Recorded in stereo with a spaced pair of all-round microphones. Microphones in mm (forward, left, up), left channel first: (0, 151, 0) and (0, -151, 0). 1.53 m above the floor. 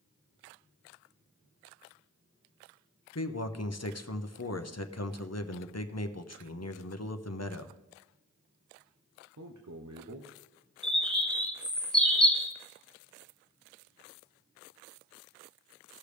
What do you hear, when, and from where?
3.1 s a man speaking: 55° left (ahead or behind), 0.8 m
9.4 s a man speaking: 70° right (ahead or behind), 0.9 m
10.8 s a bird: centre (ahead or behind), 1.3 m